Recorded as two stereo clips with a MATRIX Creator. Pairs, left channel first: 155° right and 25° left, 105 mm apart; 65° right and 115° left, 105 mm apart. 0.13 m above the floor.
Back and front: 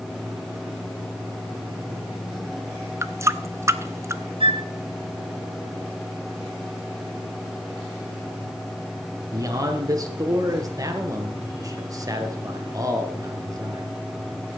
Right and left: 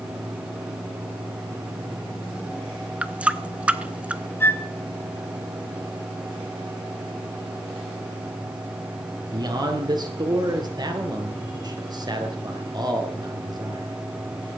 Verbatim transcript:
Beyond this door is that alone which shall satisfy all thy desire.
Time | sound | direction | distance
3.0 | a running tap | 45° left | 0.8 m
4.4 | a flute | straight ahead | 0.9 m
9.3 | a man speaking | 70° left | 3 m